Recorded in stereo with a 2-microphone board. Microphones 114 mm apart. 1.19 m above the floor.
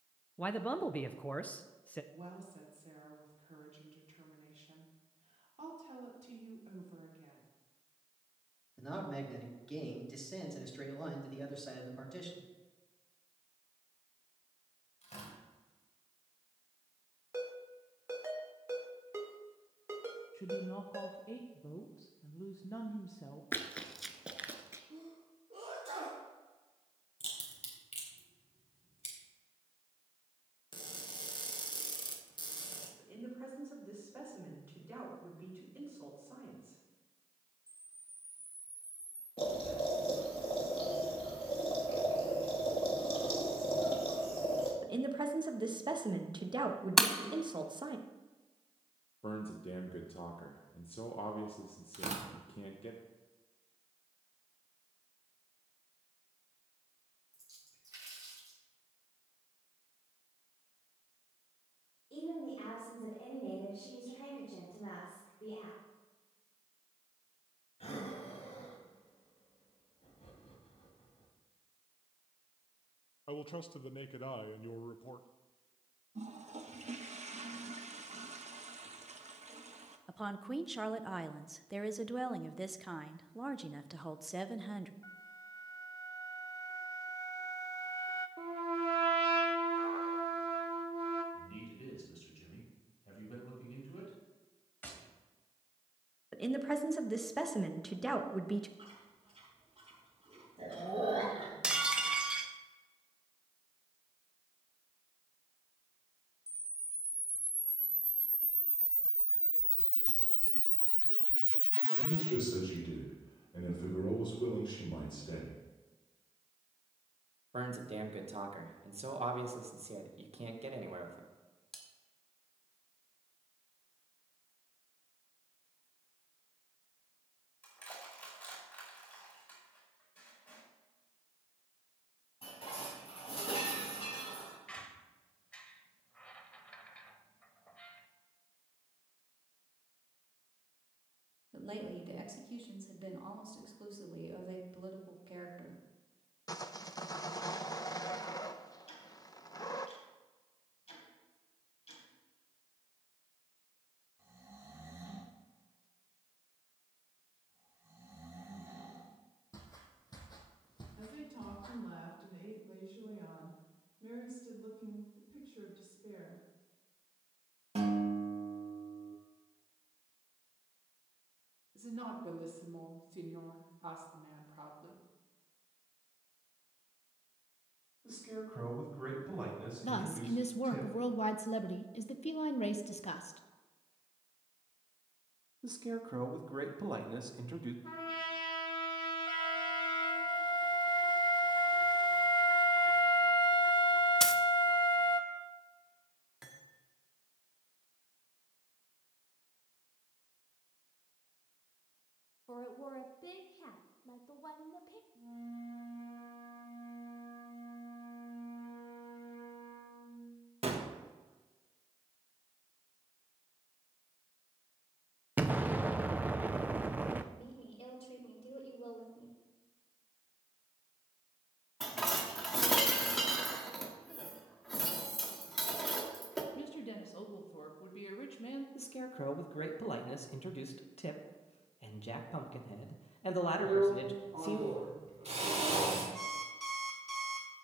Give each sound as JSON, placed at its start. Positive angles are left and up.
{"t": 0.4, "sound": "a man speaking", "side_deg": 15, "distance_m": 0.6}
{"t": 2.1, "sound": "a woman speaking", "side_deg": -85, "distance_m": 3.0}
{"t": 8.8, "sound": "a man speaking", "side_deg": 5, "distance_m": 3.0}
{"t": 15.0, "sound": "tearing paper", "side_deg": 85, "distance_m": 4.0}
{"t": 17.3, "sound": "a ringtone", "side_deg": -25, "distance_m": 2.0}
{"t": 20.3, "sound": "a woman speaking", "side_deg": 25, "distance_m": 0.9}
{"t": 23.5, "sound": "running footsteps", "side_deg": 20, "distance_m": 1.2}
{"t": 24.9, "sound": "a sneeze", "side_deg": -80, "distance_m": 2.5}
{"t": 27.2, "sound": "a crack", "side_deg": 70, "distance_m": 3.5}
{"t": 30.7, "sound": "crushing", "side_deg": 40, "distance_m": 1.4}
{"t": 33.0, "sound": "a woman speaking", "side_deg": -20, "distance_m": 5.5}
{"t": 37.7, "sound": "a camera shutter", "side_deg": 70, "distance_m": 2.0}
{"t": 39.4, "sound": "boiling", "side_deg": 55, "distance_m": 2.5}
{"t": 44.8, "sound": "a woman speaking", "side_deg": -40, "distance_m": 1.0}
{"t": 47.0, "sound": "breaking glass", "side_deg": 0, "distance_m": 1.1}
{"t": 49.2, "sound": "a man speaking", "side_deg": 55, "distance_m": 0.9}
{"t": 51.9, "sound": "tearing paper", "side_deg": -85, "distance_m": 1.4}
{"t": 57.3, "sound": "a splash", "side_deg": -35, "distance_m": 5.5}
{"t": 62.1, "sound": "a woman speaking", "side_deg": 60, "distance_m": 3.5}
{"t": 67.8, "sound": "breathing", "side_deg": 70, "distance_m": 2.0}
{"t": 73.3, "sound": "a man speaking", "side_deg": 50, "distance_m": 0.6}
{"t": 76.2, "sound": "a toilet flushing", "side_deg": -85, "distance_m": 0.9}
{"t": 80.1, "sound": "a woman speaking", "side_deg": 0, "distance_m": 0.7}
{"t": 85.0, "sound": "a flute", "side_deg": 30, "distance_m": 0.6}
{"t": 88.4, "sound": "a trumpet", "side_deg": -55, "distance_m": 1.4}
{"t": 91.3, "sound": "a man speaking", "side_deg": 80, "distance_m": 5.0}
{"t": 94.8, "sound": "tapping", "side_deg": 15, "distance_m": 2.5}
{"t": 96.3, "sound": "a woman speaking", "side_deg": 0, "distance_m": 0.9}
{"t": 98.8, "sound": "chewing", "side_deg": -60, "distance_m": 6.0}
{"t": 101.6, "sound": "dishes clattering", "side_deg": -10, "distance_m": 0.9}
{"t": 106.5, "sound": "a camera shutter", "side_deg": 30, "distance_m": 1.5}
{"t": 112.0, "sound": "a man speaking", "side_deg": 45, "distance_m": 3.5}
{"t": 117.5, "sound": "a man speaking", "side_deg": -65, "distance_m": 1.5}
{"t": 121.7, "sound": "cutlery clinking", "side_deg": 5, "distance_m": 1.9}
{"t": 127.6, "sound": "crushing", "side_deg": 10, "distance_m": 4.5}
{"t": 132.4, "sound": "dishes clattering", "side_deg": 55, "distance_m": 6.0}
{"t": 134.7, "sound": "a squeak", "side_deg": 10, "distance_m": 1.0}
{"t": 141.5, "sound": "a woman speaking", "side_deg": -50, "distance_m": 2.0}
{"t": 146.5, "sound": "sawing", "side_deg": 30, "distance_m": 0.5}
{"t": 148.9, "sound": "ticking", "side_deg": 65, "distance_m": 3.5}
{"t": 154.2, "sound": "snoring", "side_deg": -25, "distance_m": 2.5}
{"t": 159.5, "sound": "footsteps", "side_deg": 25, "distance_m": 2.5}
{"t": 161.0, "sound": "a woman speaking", "side_deg": -50, "distance_m": 4.5}
{"t": 167.8, "sound": "a guitar", "side_deg": -65, "distance_m": 2.0}
{"t": 171.8, "sound": "a woman speaking", "side_deg": -60, "distance_m": 2.5}
{"t": 178.0, "sound": "a man speaking", "side_deg": -10, "distance_m": 6.0}
{"t": 179.8, "sound": "a woman speaking", "side_deg": 70, "distance_m": 0.7}
{"t": 185.6, "sound": "a man speaking", "side_deg": -40, "distance_m": 1.3}
{"t": 187.8, "sound": "a trumpet", "side_deg": 45, "distance_m": 1.9}
{"t": 189.3, "sound": "a flute", "side_deg": 40, "distance_m": 0.6}
{"t": 194.2, "sound": "a dropped coin", "side_deg": 5, "distance_m": 0.6}
{"t": 196.4, "sound": "cutlery clinking", "side_deg": -5, "distance_m": 1.6}
{"t": 202.5, "sound": "a woman speaking", "side_deg": 35, "distance_m": 1.2}
{"t": 205.2, "sound": "a flute", "side_deg": -55, "distance_m": 3.0}
{"t": 210.6, "sound": "a gunshot", "side_deg": -60, "distance_m": 1.3}
{"t": 215.4, "sound": "an explosion", "side_deg": -15, "distance_m": 0.6}
{"t": 217.3, "sound": "a woman speaking", "side_deg": 65, "distance_m": 4.0}
{"t": 221.8, "sound": "dishes clattering", "side_deg": 0, "distance_m": 1.9}
{"t": 226.6, "sound": "a woman speaking", "side_deg": 60, "distance_m": 1.8}
{"t": 228.8, "sound": "a man speaking", "side_deg": 65, "distance_m": 1.3}
{"t": 233.6, "sound": "a drill", "side_deg": -75, "distance_m": 4.5}
{"t": 236.1, "sound": "an alarm clock", "side_deg": 0, "distance_m": 4.5}